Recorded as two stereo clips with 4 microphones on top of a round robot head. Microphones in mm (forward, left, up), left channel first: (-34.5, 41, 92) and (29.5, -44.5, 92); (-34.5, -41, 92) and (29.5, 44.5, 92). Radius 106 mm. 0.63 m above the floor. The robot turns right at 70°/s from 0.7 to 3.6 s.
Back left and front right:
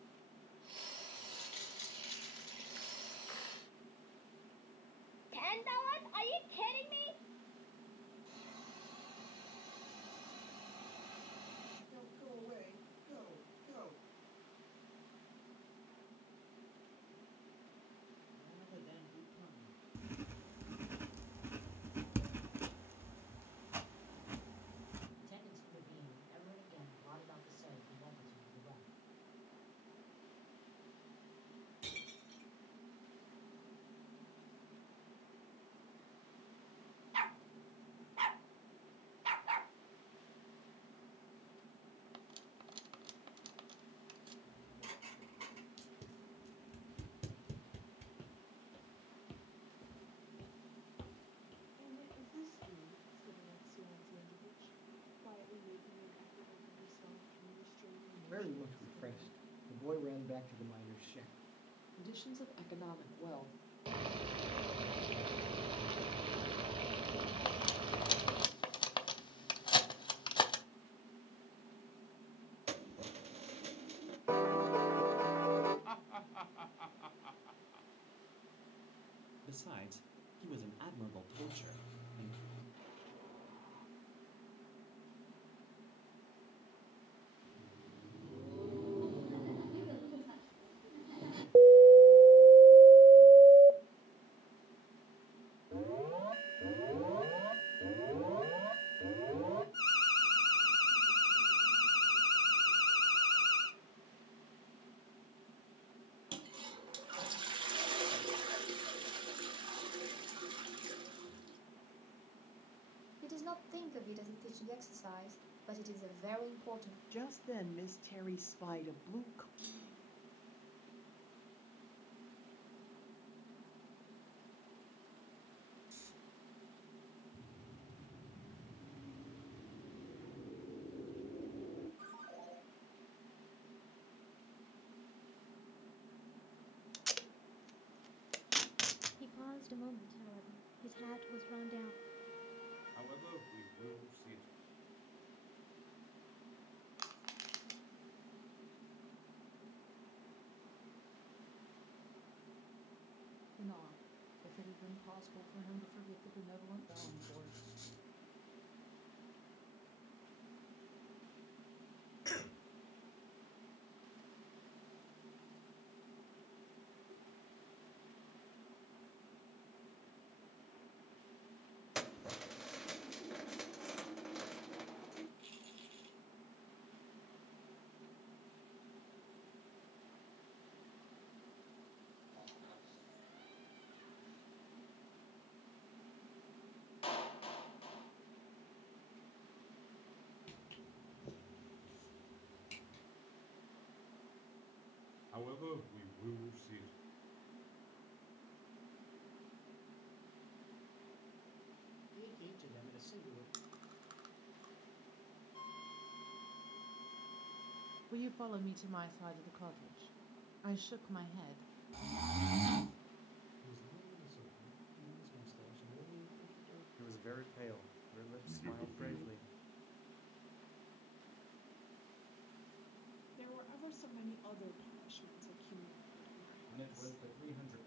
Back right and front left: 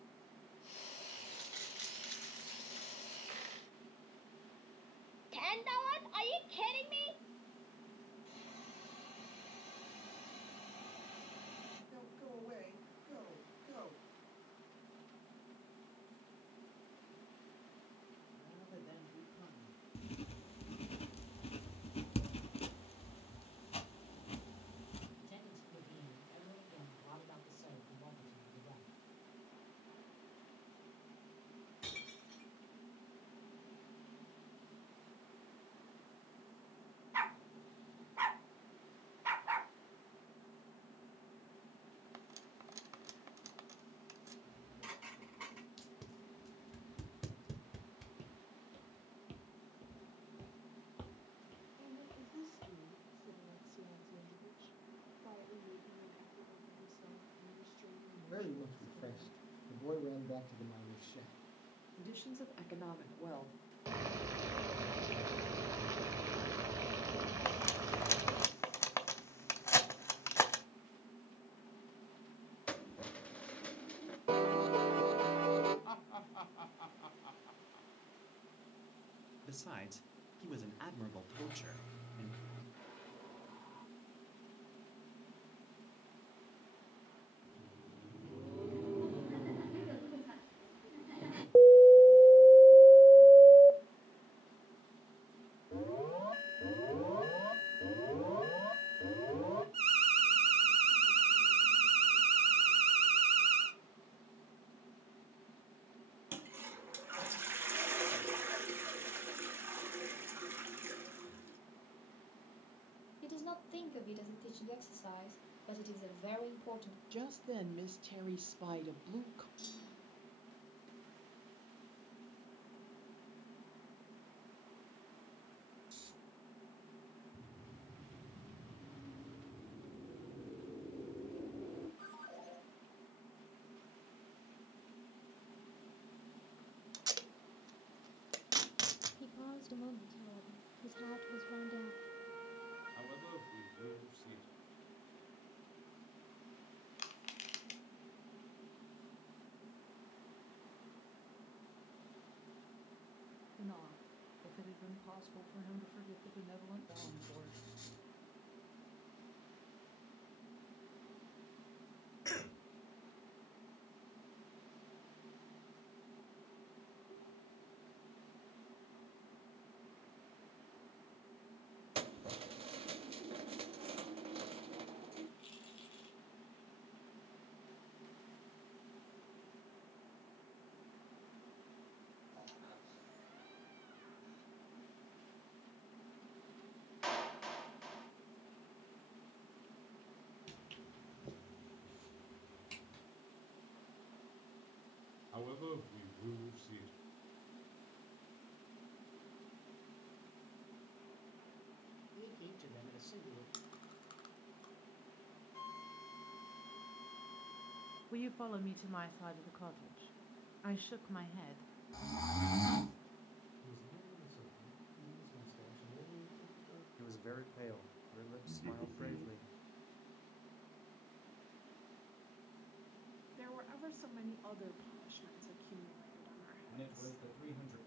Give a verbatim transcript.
Ten dollars? Are you kidding me? Don't go away. Go, go. Attendance at the game, ever and again, brought about the sight of the multitude of the dead. Mary looked depressed. The boy ran back to the miner's shack. Conditions of economic wealth. Besides, he was an admirable poacher, and He does not think of it as a teaching exercise, but it is a very important. Just then Miss Terry spied a blue car. He paused a moment, however. His hat was thrown down. However, we will see it. Enough. If it had been possible for him to forget the benevolent Valancourt. However, we will see it. He had each of them in a singular. Will you follow me to my side of the cottage? I shook my head. He was moving in a circle, eating his mustache, and holding a... He was very pale. Her lips smiled bravely. There were ever so many other punishments accumulated on her head. And it was the three hundred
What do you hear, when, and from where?
1.1 s crumpling: 90° left, 4 m; by 3.2 s 130° right, 4 m
3.3 s a dropped coin: 55° left, 1.1 m; by 3.7 s 80° left, 1.1 m
5.3 s a shout: 125° left, 1.2 m
8.2 s a hiss: 100° right, 4.5 m
11.9 s a man speaking: 25° right, 4.5 m
18.4 s a woman speaking: 65° right, 3 m
19.9 s writing: 120° right, 0.9 m
25.2 s a man speaking: 105° right, 3.5 m
31.8 s breaking glass: 40° right, 4 m
37.1 s a dog barking: 15° right, 0.5 m
42.1 s cutlery clinking: 10° right, 0.6 m
44.4 s dishes clattering: 25° right, 4 m
45.8 s tape being pulled: 35° right, 1.6 m
48.2 s footsteps: 25° left, 2 m; by 52.7 s straight behind, 2.5 m
51.8 s a woman speaking: straight ahead, 1.9 m
58.3 s a man speaking: 125° right, 1.4 m
62.0 s a woman speaking: 170° left, 1.8 m
63.9 s boiling: 10° right, 0.8 m
67.5 s cutlery clinking: 170° left, 0.7 m
72.7 s keys jangling: 50° right, 0.6 m
74.3 s a piano: 15° left, 0.6 m
75.8 s laughter: 155° right, 1.4 m
79.5 s a man speaking: 35° right, 1.1 m
81.3 s a squeak: 160° left, 1.5 m
82.7 s an explosion: 50° right, 3 m
87.5 s laughter: 20° right, 1.5 m
91.5 s an alarm: 45° right, 0.5 m
95.7 s an alarm: 80° right, 4 m
99.7 s an alarm: 70° left, 1.0 m
106.3 s a toilet flushing: 15° right, 0.7 m
113.2 s a woman speaking: 110° right, 1.8 m
117.1 s a woman speaking: 65° left, 1.0 m
119.6 s a clunk: 120° right, 1.0 m
125.9 s snoring: 15° left, 1.4 m
127.3 s a whoosh: 155° left, 1.5 m
132.0 s a ringtone: 80° right, 3 m
136.9 s tape being pulled: 40° left, 1.0 m
139.2 s a woman speaking: 155° right, 0.7 m
140.9 s a flute: 135° left, 1.5 m
142.9 s a man speaking: 15° left, 1.6 m
147.0 s crushing: 115° right, 0.7 m
153.6 s a woman speaking: 20° right, 1.0 m
156.9 s writing: 175° right, 2.5 m
162.2 s a cough: straight behind, 1.3 m
167.1 s a piano: 80° right, 1.7 m
171.9 s keys jangling: 35° left, 0.5 m
175.4 s keys jangling: 90° right, 1.8 m
182.3 s a squeak: 15° right, 1.8 m
187.0 s a clap: 150° left, 1.4 m
190.5 s footsteps: 50° left, 1.0 m; by 193.0 s 155° left, 1.7 m
195.3 s a man speaking: 10° left, 1.5 m
202.2 s a man speaking: straight behind, 1.5 m
203.5 s chewing: 95° right, 0.9 m
205.5 s a flute: 170° left, 1.4 m
208.1 s a woman speaking: 60° right, 0.6 m
211.9 s snoring: 70° right, 1.5 m
213.6 s a man speaking: 55° right, 2.5 m
217.0 s a man speaking: 175° right, 1.0 m
218.5 s a man speaking: 20° left, 1.7 m
223.4 s a woman speaking: 125° left, 1.2 m
226.7 s a man speaking: 100° right, 4.5 m